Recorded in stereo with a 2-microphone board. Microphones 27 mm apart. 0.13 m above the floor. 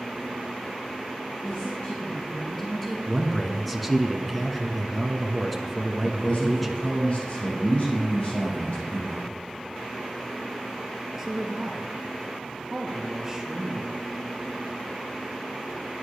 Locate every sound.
1.4 s a woman speaking: 45° left (ahead or behind), 3 m; by 3.0 s centre (ahead or behind), 1.8 m
3.1 s a man speaking: centre (ahead or behind), 1.2 m
6.0 s a man speaking: 50° left (ahead or behind), 6 m
11.2 s a woman speaking: 5° right (ahead or behind), 2 m